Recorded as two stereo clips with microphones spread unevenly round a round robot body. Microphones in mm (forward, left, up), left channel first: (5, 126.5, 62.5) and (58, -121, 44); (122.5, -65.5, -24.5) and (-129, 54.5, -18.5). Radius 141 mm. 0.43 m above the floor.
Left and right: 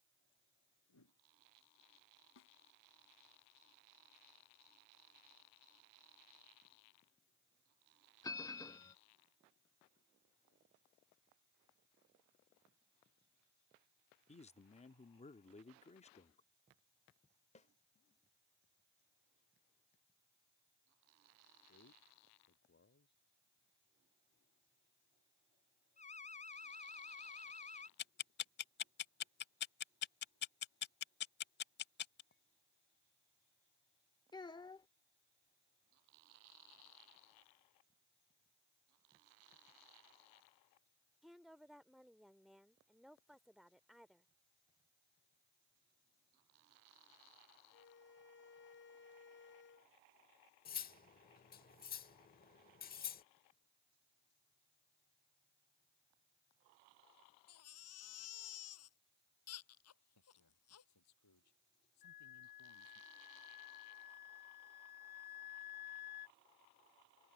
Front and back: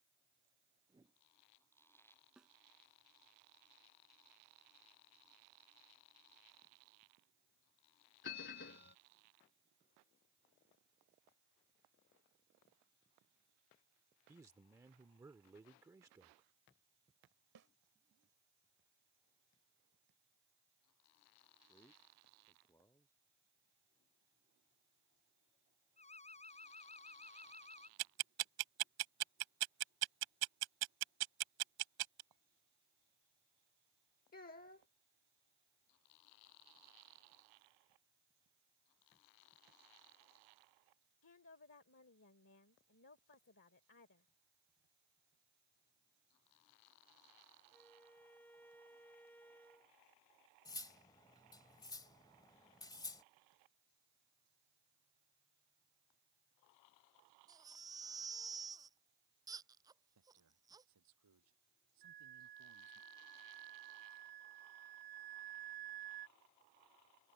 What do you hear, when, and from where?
0.9 s a whoosh: 75° left
2.4 s a snare drum: 70° left
8.2 s a bell: 30° left
14.3 s a man speaking: 90° left
17.6 s a snare drum: 165° left
21.7 s a man speaking: 55° left
26.0 s an alarm: 40° left
28.0 s ticking: 155° left
32.3 s a clink: 155° left
34.3 s a child speaking: 30° left
41.2 s a woman speaking: 10° left
47.7 s a violin: 60° left
50.6 s cutlery clinking: 50° left
57.5 s a baby crying: 75° left
60.1 s a man speaking: 125° left
62.0 s a flute: 155° left